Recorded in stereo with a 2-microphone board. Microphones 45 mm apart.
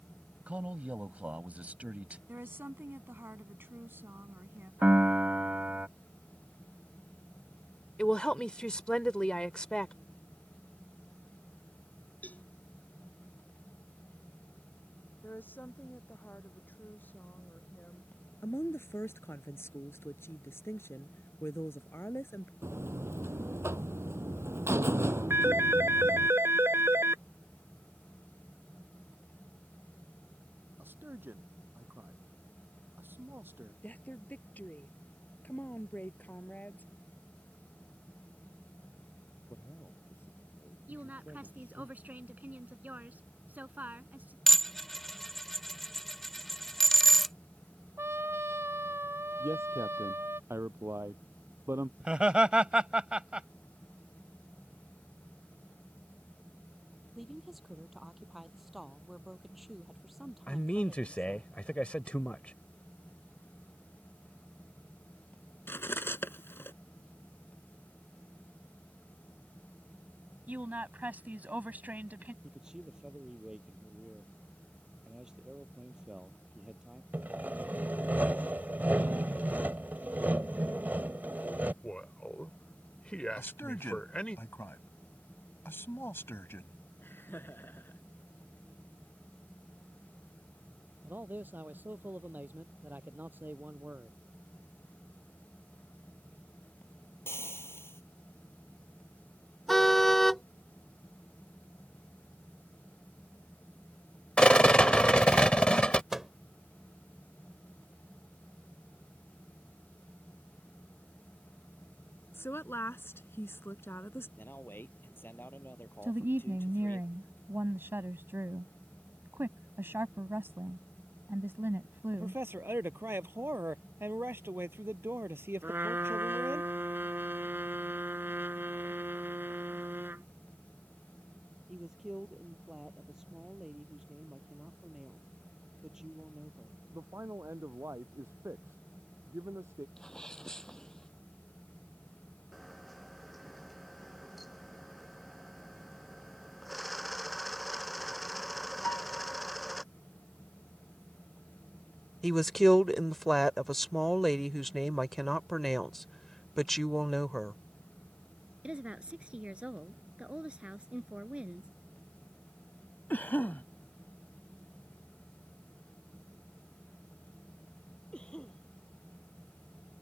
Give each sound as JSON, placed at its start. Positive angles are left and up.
{"t": 0.5, "sound": "a man speaking", "side_deg": -35}
{"t": 2.3, "sound": "a woman speaking", "side_deg": -55}
{"t": 4.8, "sound": "a piano", "side_deg": -35}
{"t": 8.0, "sound": "a woman speaking", "side_deg": 20}
{"t": 12.2, "sound": "a cowbell", "side_deg": 40}
{"t": 15.2, "sound": "a woman speaking", "side_deg": 45}
{"t": 18.4, "sound": "a woman speaking", "side_deg": 70}
{"t": 22.6, "sound": "a buzzer", "side_deg": -80}
{"t": 25.3, "sound": "a phone ringing", "side_deg": -70}
{"t": 30.8, "sound": "a man speaking", "side_deg": -50}
{"t": 33.8, "sound": "a woman speaking", "side_deg": 40}
{"t": 39.5, "sound": "a man speaking", "side_deg": 65}
{"t": 40.9, "sound": "a woman speaking", "side_deg": -40}
{"t": 44.5, "sound": "dishes clattering", "side_deg": 5}
{"t": 48.0, "sound": "a trumpet", "side_deg": -70}
{"t": 49.4, "sound": "a man speaking", "side_deg": -70}
{"t": 52.0, "sound": "laughter", "side_deg": -25}
{"t": 57.1, "sound": "a woman speaking", "side_deg": -5}
{"t": 60.5, "sound": "a man speaking", "side_deg": 30}
{"t": 65.7, "sound": "cutlery clinking", "side_deg": 60}
{"t": 70.5, "sound": "a woman speaking", "side_deg": -40}
{"t": 72.4, "sound": "a man speaking", "side_deg": -20}
{"t": 77.1, "sound": "sawing", "side_deg": -45}
{"t": 81.8, "sound": "a man speaking", "side_deg": 25}
{"t": 83.4, "sound": "a man speaking", "side_deg": 65}
{"t": 87.0, "sound": "laughter", "side_deg": 55}
{"t": 91.0, "sound": "a man speaking", "side_deg": -45}
{"t": 97.3, "sound": "frying", "side_deg": 70}
{"t": 99.7, "sound": "a car horn", "side_deg": 10}
{"t": 104.4, "sound": "a rattle", "side_deg": 25}
{"t": 106.1, "sound": "a microwave", "side_deg": -10}
{"t": 112.3, "sound": "a woman speaking", "side_deg": 65}
{"t": 114.4, "sound": "a man speaking", "side_deg": 50}
{"t": 116.0, "sound": "a woman speaking", "side_deg": -60}
{"t": 122.1, "sound": "a man speaking", "side_deg": -60}
{"t": 125.6, "sound": "a trumpet", "side_deg": -55}
{"t": 131.7, "sound": "a woman speaking", "side_deg": -15}
{"t": 136.9, "sound": "a man speaking", "side_deg": -85}
{"t": 140.0, "sound": "a sneeze", "side_deg": 15}
{"t": 142.5, "sound": "a camera shutter", "side_deg": 5}
{"t": 148.8, "sound": "a piano", "side_deg": 70}
{"t": 152.2, "sound": "a woman speaking", "side_deg": 5}
{"t": 158.6, "sound": "a woman speaking", "side_deg": -25}
{"t": 163.1, "sound": "a cough", "side_deg": 45}
{"t": 168.1, "sound": "a cough", "side_deg": 25}